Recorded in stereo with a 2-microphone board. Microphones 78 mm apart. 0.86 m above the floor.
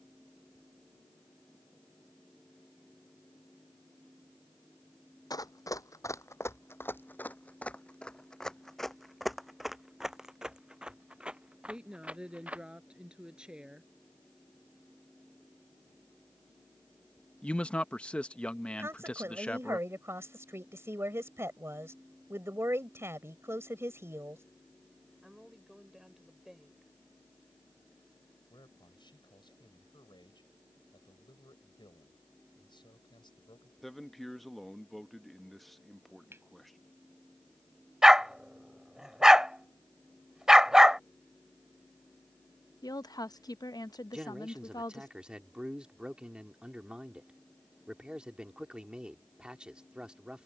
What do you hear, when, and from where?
5.3 s running footsteps: 50° left (ahead or behind); by 12.6 s 20° right (ahead or behind)
11.6 s a woman speaking: 10° right (ahead or behind)
17.4 s a man speaking: 15° left (ahead or behind)
18.8 s a woman speaking: 35° right (ahead or behind)
25.2 s a woman speaking: 5° right (ahead or behind)
28.5 s a man speaking: 80° left
33.8 s a man speaking: centre (ahead or behind)
36.3 s cutlery clinking: 30° right (ahead or behind)
38.0 s a dog barking: 5° right (ahead or behind)
42.8 s a woman speaking: 55° left (ahead or behind)
44.1 s a man speaking: 10° right (ahead or behind)